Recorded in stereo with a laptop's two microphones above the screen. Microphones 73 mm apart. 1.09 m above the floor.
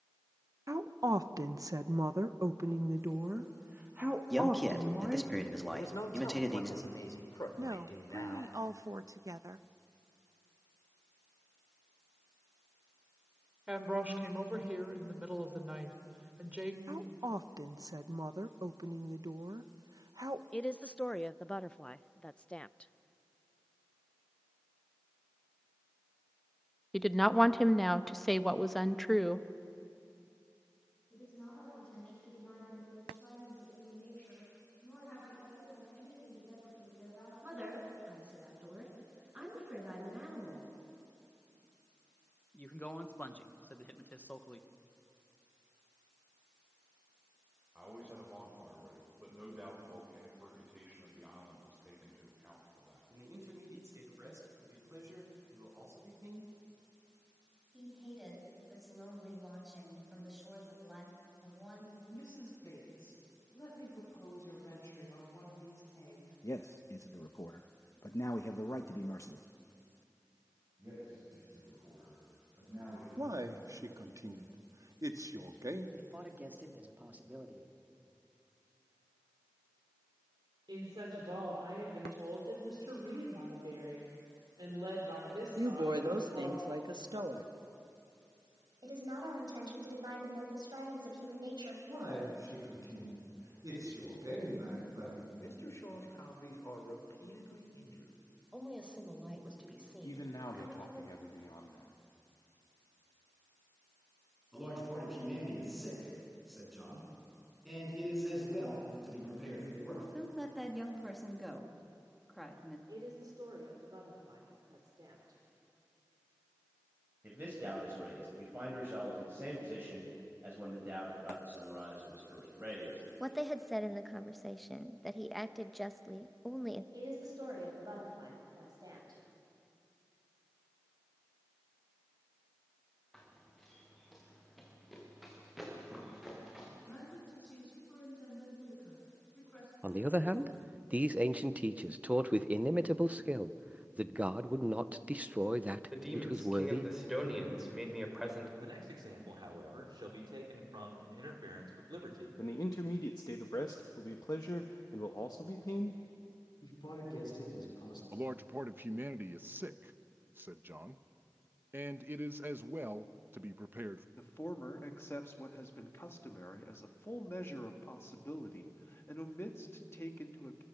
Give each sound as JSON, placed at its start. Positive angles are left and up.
{"t": 0.7, "sound": "a woman speaking", "side_deg": -45, "distance_m": 1.0}
{"t": 4.3, "sound": "a man speaking", "side_deg": 0, "distance_m": 2.5}
{"t": 5.7, "sound": "a man speaking", "side_deg": 55, "distance_m": 3.5}
{"t": 7.6, "sound": "a woman speaking", "side_deg": -50, "distance_m": 0.6}
{"t": 13.7, "sound": "a woman speaking", "side_deg": -15, "distance_m": 3.0}
{"t": 16.9, "sound": "a woman speaking", "side_deg": -60, "distance_m": 1.0}
{"t": 20.5, "sound": "a woman speaking", "side_deg": 15, "distance_m": 0.6}
{"t": 26.9, "sound": "a woman speaking", "side_deg": 5, "distance_m": 1.1}
{"t": 31.1, "sound": "a woman speaking", "side_deg": 10, "distance_m": 9.0}
{"t": 37.4, "sound": "a woman speaking", "side_deg": -20, "distance_m": 10.0}
{"t": 42.5, "sound": "a man speaking", "side_deg": 20, "distance_m": 1.1}
{"t": 47.8, "sound": "a man speaking", "side_deg": -20, "distance_m": 5.5}
{"t": 53.1, "sound": "a man speaking", "side_deg": -40, "distance_m": 8.5}
{"t": 57.7, "sound": "a woman speaking", "side_deg": -10, "distance_m": 6.0}
{"t": 62.1, "sound": "a woman speaking", "side_deg": 40, "distance_m": 8.0}
{"t": 66.4, "sound": "a man speaking", "side_deg": 45, "distance_m": 1.1}
{"t": 70.8, "sound": "a man speaking", "side_deg": -45, "distance_m": 8.0}
{"t": 73.2, "sound": "a man speaking", "side_deg": -50, "distance_m": 1.8}
{"t": 75.9, "sound": "a man speaking", "side_deg": -25, "distance_m": 1.9}
{"t": 80.7, "sound": "a woman speaking", "side_deg": -80, "distance_m": 4.5}
{"t": 85.6, "sound": "a woman speaking", "side_deg": -80, "distance_m": 1.5}
{"t": 88.8, "sound": "a woman speaking", "side_deg": -75, "distance_m": 7.0}
{"t": 91.9, "sound": "a man speaking", "side_deg": -55, "distance_m": 9.0}
{"t": 95.4, "sound": "a man speaking", "side_deg": 45, "distance_m": 3.5}
{"t": 98.5, "sound": "a woman speaking", "side_deg": -15, "distance_m": 5.0}
{"t": 100.0, "sound": "a man speaking", "side_deg": 80, "distance_m": 1.9}
{"t": 104.5, "sound": "a man speaking", "side_deg": -5, "distance_m": 9.5}
{"t": 110.1, "sound": "a woman speaking", "side_deg": 0, "distance_m": 1.8}
{"t": 112.9, "sound": "a woman speaking", "side_deg": -65, "distance_m": 3.5}
{"t": 117.2, "sound": "a man speaking", "side_deg": -30, "distance_m": 6.0}
{"t": 123.2, "sound": "a woman speaking", "side_deg": 0, "distance_m": 1.1}
{"t": 126.9, "sound": "a woman speaking", "side_deg": -60, "distance_m": 7.5}
{"t": 133.1, "sound": "running footsteps", "side_deg": 10, "distance_m": 4.0}
{"t": 136.8, "sound": "a woman speaking", "side_deg": 15, "distance_m": 9.5}
{"t": 139.8, "sound": "a man speaking", "side_deg": -20, "distance_m": 0.7}
{"t": 145.9, "sound": "a man speaking", "side_deg": -10, "distance_m": 3.5}
{"t": 148.6, "sound": "a man speaking", "side_deg": -80, "distance_m": 3.0}
{"t": 152.4, "sound": "a man speaking", "side_deg": 55, "distance_m": 1.0}
{"t": 156.6, "sound": "a man speaking", "side_deg": 75, "distance_m": 9.5}
{"t": 158.1, "sound": "a man speaking", "side_deg": -30, "distance_m": 1.1}
{"t": 164.2, "sound": "a man speaking", "side_deg": 35, "distance_m": 1.7}